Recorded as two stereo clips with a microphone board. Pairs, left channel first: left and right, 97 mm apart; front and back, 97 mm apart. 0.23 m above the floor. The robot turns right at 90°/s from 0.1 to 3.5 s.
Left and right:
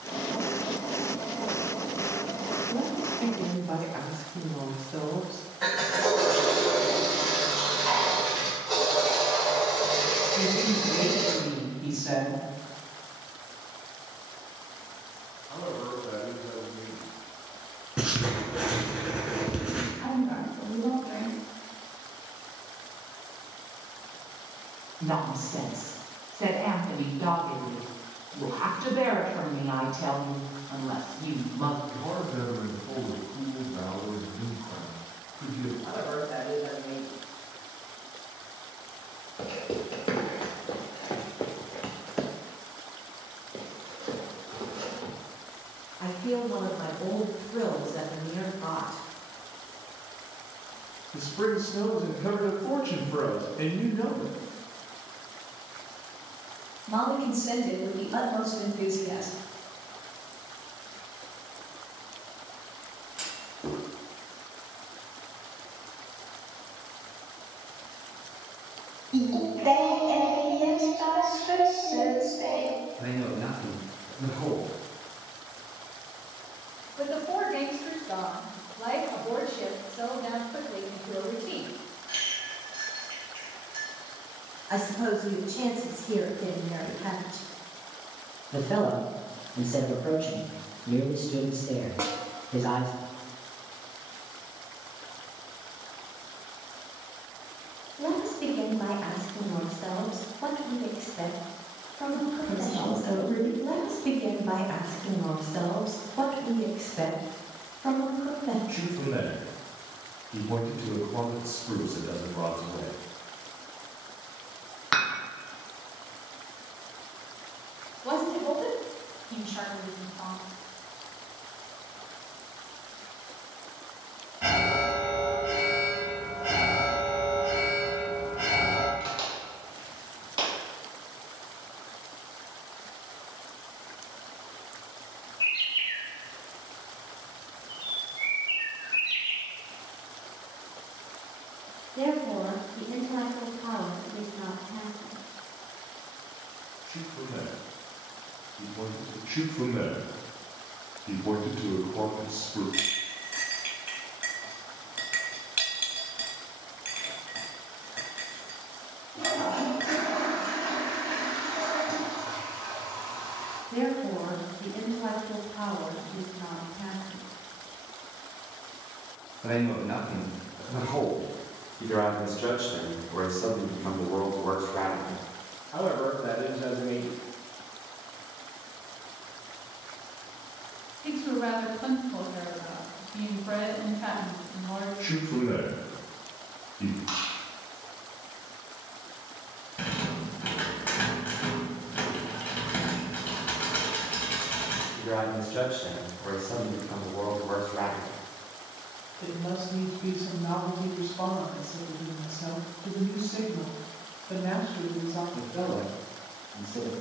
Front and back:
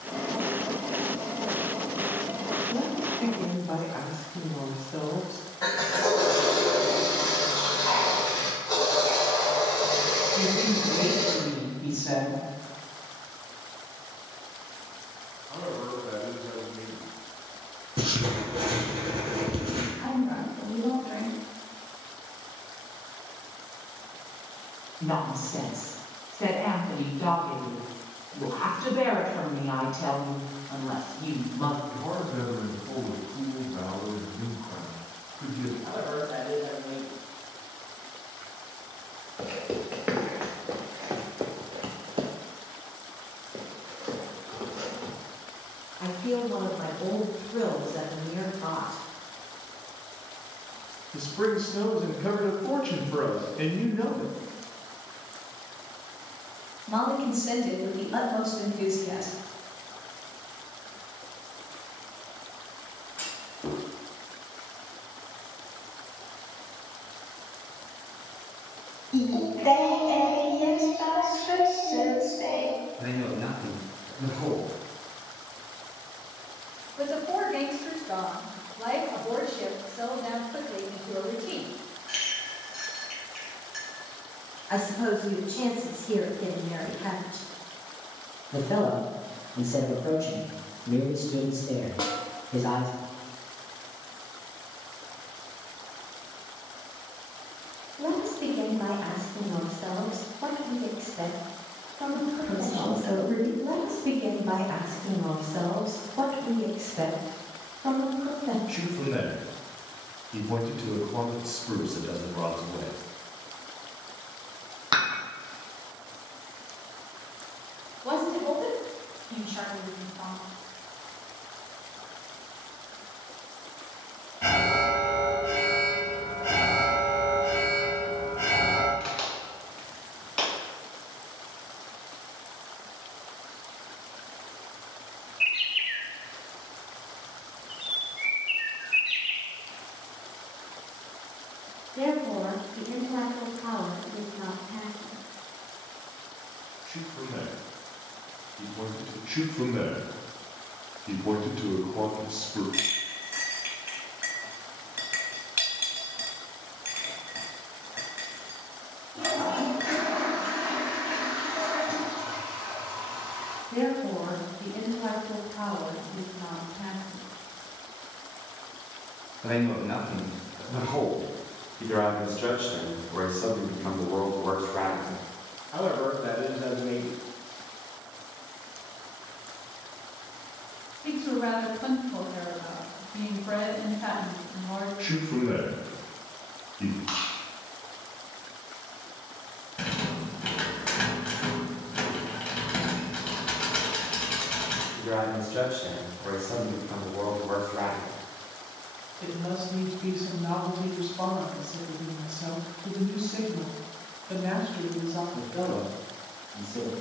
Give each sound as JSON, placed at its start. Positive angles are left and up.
{"t": 2.7, "sound": "a woman speaking", "azimuth_deg": -100, "distance_m": 1.2}
{"t": 5.6, "sound": "a drill", "azimuth_deg": 0, "distance_m": 1.7}
{"t": 10.3, "sound": "a woman speaking", "azimuth_deg": -10, "distance_m": 1.3}
{"t": 15.5, "sound": "a man speaking", "azimuth_deg": 110, "distance_m": 1.8}
{"t": 18.0, "sound": "writing", "azimuth_deg": -170, "distance_m": 0.8}
{"t": 20.0, "sound": "a woman speaking", "azimuth_deg": 50, "distance_m": 1.7}
{"t": 25.0, "sound": "a woman speaking", "azimuth_deg": -45, "distance_m": 1.7}
{"t": 31.9, "sound": "a man speaking", "azimuth_deg": -100, "distance_m": 1.1}
{"t": 35.8, "sound": "a man speaking", "azimuth_deg": 165, "distance_m": 2.0}
{"t": 39.4, "sound": "footsteps", "azimuth_deg": 100, "distance_m": 1.5}
{"t": 46.0, "sound": "a woman speaking", "azimuth_deg": 40, "distance_m": 2.0}
{"t": 51.1, "sound": "a man speaking", "azimuth_deg": 75, "distance_m": 1.2}
{"t": 56.9, "sound": "a woman speaking", "azimuth_deg": -100, "distance_m": 1.3}
{"t": 63.2, "sound": "a clunk", "azimuth_deg": -20, "distance_m": 0.7}
{"t": 69.1, "sound": "singing", "azimuth_deg": -45, "distance_m": 0.7}
{"t": 73.0, "sound": "a man speaking", "azimuth_deg": -140, "distance_m": 2.0}
{"t": 77.0, "sound": "a woman speaking", "azimuth_deg": 120, "distance_m": 0.9}
{"t": 82.1, "sound": "a clink", "azimuth_deg": -95, "distance_m": 1.2}
{"t": 84.7, "sound": "a woman speaking", "azimuth_deg": -60, "distance_m": 1.3}
{"t": 88.5, "sound": "a man speaking", "azimuth_deg": 25, "distance_m": 1.3}
{"t": 92.0, "sound": "a snare drum", "azimuth_deg": -30, "distance_m": 0.5}
{"t": 98.0, "sound": "a woman speaking", "azimuth_deg": -165, "distance_m": 1.3}
{"t": 102.1, "sound": "a woman speaking", "azimuth_deg": 115, "distance_m": 1.3}
{"t": 103.6, "sound": "a woman speaking", "azimuth_deg": 180, "distance_m": 1.1}
{"t": 108.7, "sound": "a man speaking", "azimuth_deg": -100, "distance_m": 1.0}
{"t": 114.9, "sound": "dishes clattering", "azimuth_deg": 180, "distance_m": 1.0}
{"t": 118.0, "sound": "a woman speaking", "azimuth_deg": 165, "distance_m": 0.9}
{"t": 124.4, "sound": "an alarm", "azimuth_deg": -40, "distance_m": 1.5}
{"t": 129.0, "sound": "a crack", "azimuth_deg": -80, "distance_m": 1.5}
{"t": 135.4, "sound": "a bird", "azimuth_deg": 95, "distance_m": 0.6}
{"t": 141.9, "sound": "a woman speaking", "azimuth_deg": -115, "distance_m": 1.5}
{"t": 146.8, "sound": "a man speaking", "azimuth_deg": -95, "distance_m": 1.3}
{"t": 149.3, "sound": "a man speaking", "azimuth_deg": -115, "distance_m": 1.0}
{"t": 152.7, "sound": "a clink", "azimuth_deg": -140, "distance_m": 0.6}
{"t": 159.2, "sound": "a toilet flushing", "azimuth_deg": 115, "distance_m": 2.0}
{"t": 163.7, "sound": "a woman speaking", "azimuth_deg": 45, "distance_m": 1.3}
{"t": 169.4, "sound": "a man speaking", "azimuth_deg": -55, "distance_m": 1.2}
{"t": 171.8, "sound": "a man speaking", "azimuth_deg": 60, "distance_m": 1.5}
{"t": 175.7, "sound": "a man speaking", "azimuth_deg": 100, "distance_m": 1.2}
{"t": 181.0, "sound": "a woman speaking", "azimuth_deg": -20, "distance_m": 1.1}
{"t": 185.0, "sound": "a man speaking", "azimuth_deg": 105, "distance_m": 1.6}
{"t": 187.1, "sound": "chewing", "azimuth_deg": -75, "distance_m": 1.0}
{"t": 189.8, "sound": "a rattle", "azimuth_deg": 60, "distance_m": 0.7}
{"t": 195.0, "sound": "a man speaking", "azimuth_deg": 155, "distance_m": 1.1}
{"t": 199.2, "sound": "a woman speaking", "azimuth_deg": 110, "distance_m": 1.1}
{"t": 205.3, "sound": "a man speaking", "azimuth_deg": -25, "distance_m": 1.5}